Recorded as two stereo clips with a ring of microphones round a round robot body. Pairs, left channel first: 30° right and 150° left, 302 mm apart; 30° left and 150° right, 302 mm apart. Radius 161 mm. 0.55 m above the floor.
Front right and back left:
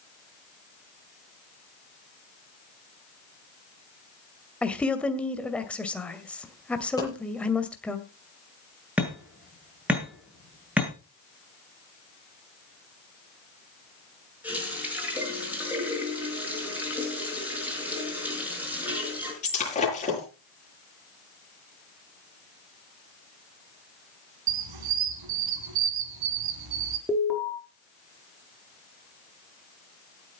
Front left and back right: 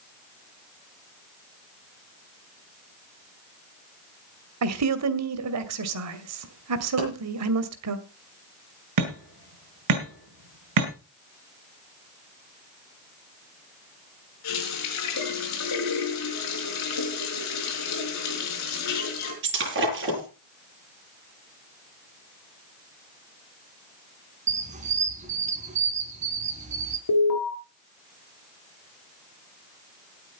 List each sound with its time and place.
4.6 s a woman speaking: 115° right, 2.5 m
7.0 s a dropped coin: 110° right, 9 m
9.0 s hammering: 125° right, 7 m
14.4 s a running tap: 65° left, 5.5 m
19.4 s breaking glass: 100° right, 9 m
24.5 s a squeak: 145° left, 2.5 m
27.1 s an alarm: 60° left, 5.5 m